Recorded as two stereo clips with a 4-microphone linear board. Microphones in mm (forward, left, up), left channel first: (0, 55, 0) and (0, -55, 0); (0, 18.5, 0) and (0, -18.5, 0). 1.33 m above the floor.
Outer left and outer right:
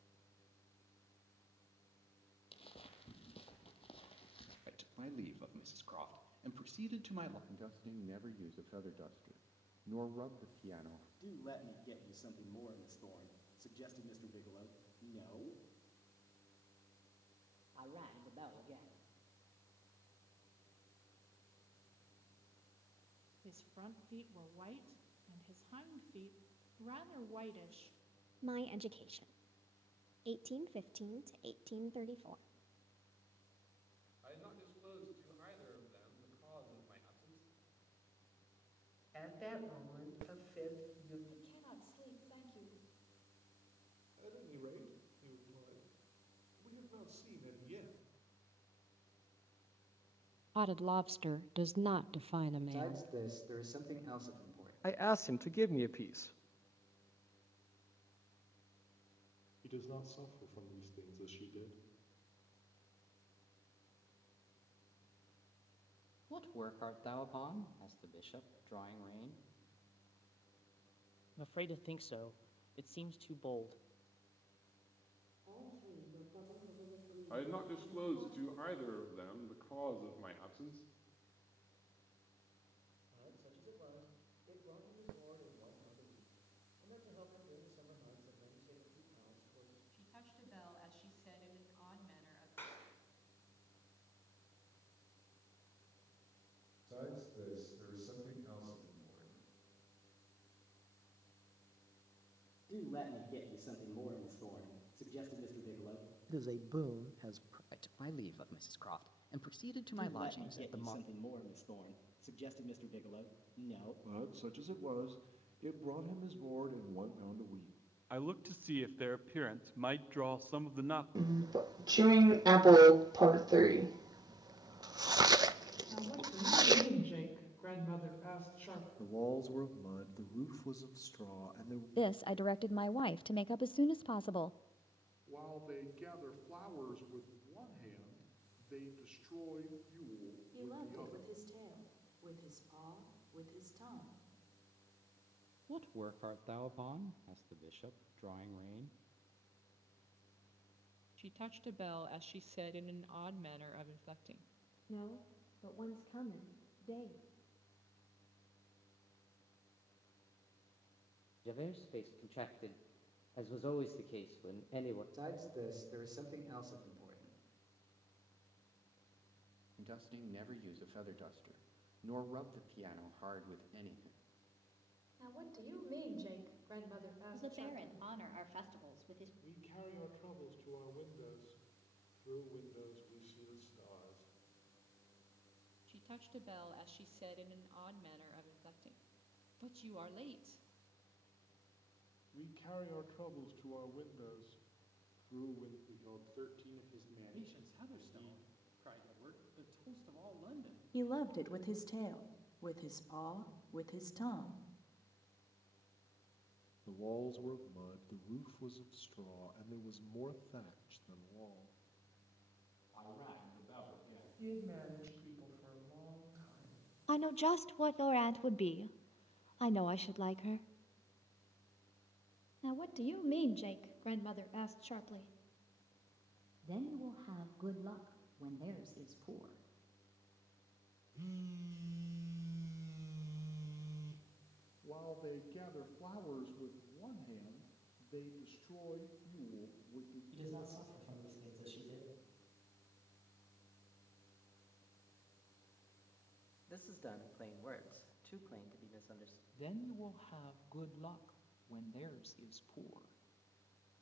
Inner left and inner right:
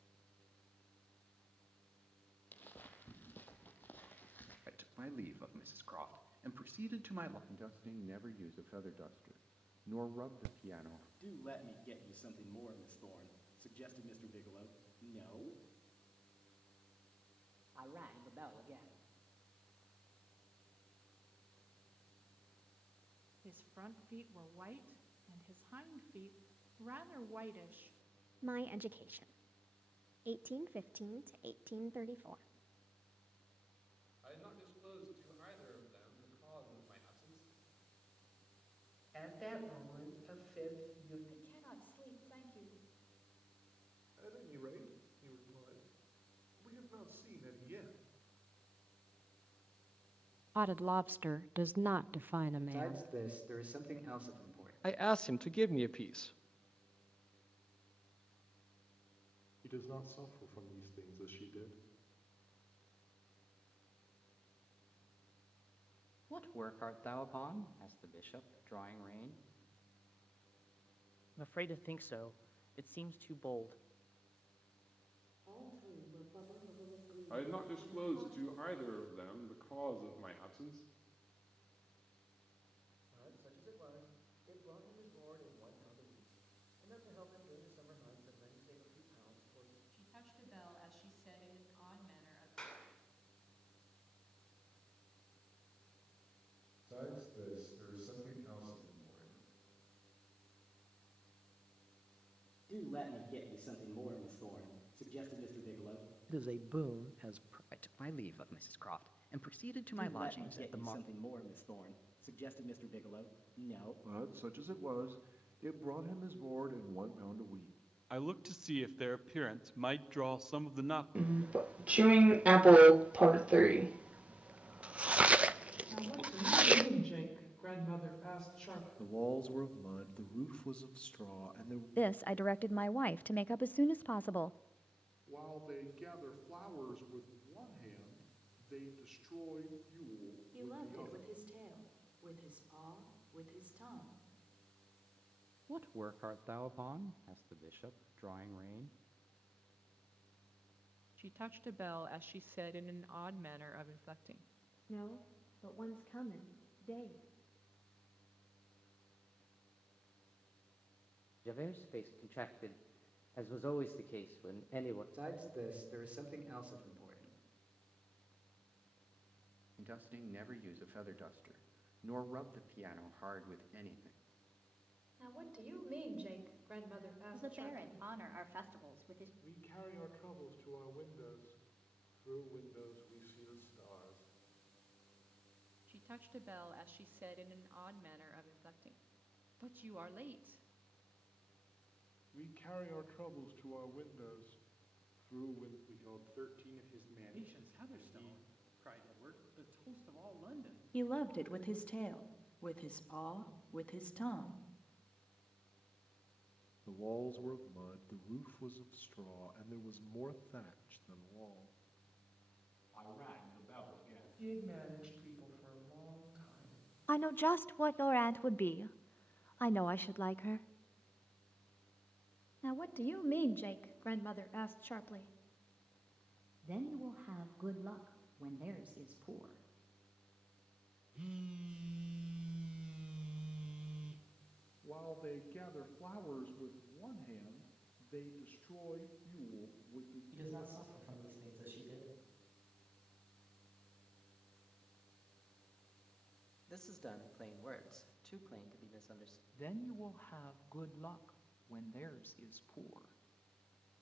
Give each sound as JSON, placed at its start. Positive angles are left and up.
{"t": 2.5, "sound": "footsteps", "side_deg": 60, "distance_m": 2.5}
{"t": 4.7, "sound": "a man speaking", "side_deg": -75, "distance_m": 1.9}
{"t": 7.5, "sound": "a man speaking", "side_deg": -50, "distance_m": 1.1}
{"t": 11.2, "sound": "a man speaking", "side_deg": 40, "distance_m": 3.5}
{"t": 17.8, "sound": "a man speaking", "side_deg": -65, "distance_m": 2.0}
{"t": 23.4, "sound": "a woman speaking", "side_deg": -60, "distance_m": 1.9}
{"t": 28.4, "sound": "a woman speaking", "side_deg": -60, "distance_m": 0.6}
{"t": 34.2, "sound": "a man speaking", "side_deg": -15, "distance_m": 7.5}
{"t": 39.1, "sound": "a woman speaking", "side_deg": 0, "distance_m": 8.0}
{"t": 41.3, "sound": "a woman speaking", "side_deg": 55, "distance_m": 5.0}
{"t": 44.2, "sound": "a man speaking", "side_deg": -80, "distance_m": 4.0}
{"t": 50.5, "sound": "a woman speaking", "side_deg": -60, "distance_m": 0.5}
{"t": 52.7, "sound": "a man speaking", "side_deg": -40, "distance_m": 4.0}
{"t": 54.8, "sound": "a man speaking", "side_deg": 25, "distance_m": 0.5}
{"t": 59.6, "sound": "a man speaking", "side_deg": 85, "distance_m": 4.5}
{"t": 66.3, "sound": "a man speaking", "side_deg": 55, "distance_m": 2.0}
{"t": 71.4, "sound": "a man speaking", "side_deg": 60, "distance_m": 0.6}
{"t": 75.5, "sound": "a woman speaking", "side_deg": -80, "distance_m": 5.0}
{"t": 77.3, "sound": "a man speaking", "side_deg": 15, "distance_m": 2.5}
{"t": 83.1, "sound": "a man speaking", "side_deg": -85, "distance_m": 5.0}
{"t": 89.9, "sound": "a woman speaking", "side_deg": 5, "distance_m": 7.5}
{"t": 92.6, "sound": "a clap", "side_deg": 20, "distance_m": 9.0}
{"t": 96.9, "sound": "a man speaking", "side_deg": -35, "distance_m": 6.5}
{"t": 102.7, "sound": "a man speaking", "side_deg": 25, "distance_m": 4.0}
{"t": 106.3, "sound": "a man speaking", "side_deg": -35, "distance_m": 0.9}
{"t": 107.7, "sound": "a man speaking", "side_deg": 45, "distance_m": 1.0}
{"t": 110.0, "sound": "a man speaking", "side_deg": 75, "distance_m": 2.5}
{"t": 114.0, "sound": "a man speaking", "side_deg": -85, "distance_m": 1.8}
{"t": 118.1, "sound": "a man speaking", "side_deg": -15, "distance_m": 0.9}
{"t": 121.2, "sound": "chewing", "side_deg": -35, "distance_m": 0.6}
{"t": 125.9, "sound": "a woman speaking", "side_deg": 15, "distance_m": 6.0}
{"t": 129.0, "sound": "a man speaking", "side_deg": 30, "distance_m": 1.9}
{"t": 132.0, "sound": "a woman speaking", "side_deg": 50, "distance_m": 0.5}
{"t": 135.3, "sound": "a man speaking", "side_deg": -10, "distance_m": 4.0}
{"t": 140.5, "sound": "a woman speaking", "side_deg": -40, "distance_m": 4.0}
{"t": 145.7, "sound": "a man speaking", "side_deg": -85, "distance_m": 0.7}
{"t": 151.2, "sound": "a woman speaking", "side_deg": -70, "distance_m": 0.9}
{"t": 154.9, "sound": "a woman speaking", "side_deg": 50, "distance_m": 2.0}
{"t": 161.4, "sound": "a man speaking", "side_deg": 65, "distance_m": 1.2}
{"t": 165.1, "sound": "a man speaking", "side_deg": -40, "distance_m": 4.5}
{"t": 169.8, "sound": "a man speaking", "side_deg": -55, "distance_m": 2.0}
{"t": 175.2, "sound": "a woman speaking", "side_deg": -35, "distance_m": 4.5}
{"t": 177.3, "sound": "a woman speaking", "side_deg": -85, "distance_m": 2.5}
{"t": 179.4, "sound": "a man speaking", "side_deg": 85, "distance_m": 5.0}
{"t": 185.9, "sound": "a woman speaking", "side_deg": -60, "distance_m": 1.8}
{"t": 192.3, "sound": "a man speaking", "side_deg": 50, "distance_m": 2.0}
{"t": 195.9, "sound": "a man speaking", "side_deg": -50, "distance_m": 3.5}
{"t": 197.3, "sound": "a man speaking", "side_deg": -50, "distance_m": 2.5}
{"t": 200.9, "sound": "a woman speaking", "side_deg": 35, "distance_m": 2.5}
{"t": 206.9, "sound": "a man speaking", "side_deg": 55, "distance_m": 1.7}
{"t": 212.9, "sound": "a man speaking", "side_deg": 50, "distance_m": 8.0}
{"t": 214.4, "sound": "a woman speaking", "side_deg": -25, "distance_m": 8.0}
{"t": 217.1, "sound": "a woman speaking", "side_deg": 75, "distance_m": 0.8}
{"t": 222.6, "sound": "a woman speaking", "side_deg": 70, "distance_m": 1.6}
{"t": 226.6, "sound": "a woman speaking", "side_deg": -45, "distance_m": 2.0}
{"t": 231.1, "sound": "a phone buzzing", "side_deg": -30, "distance_m": 1.4}
{"t": 234.8, "sound": "a man speaking", "side_deg": 50, "distance_m": 2.0}
{"t": 240.3, "sound": "a man speaking", "side_deg": -65, "distance_m": 9.0}
{"t": 246.7, "sound": "a man speaking", "side_deg": 15, "distance_m": 2.5}
{"t": 249.5, "sound": "a woman speaking", "side_deg": 65, "distance_m": 1.7}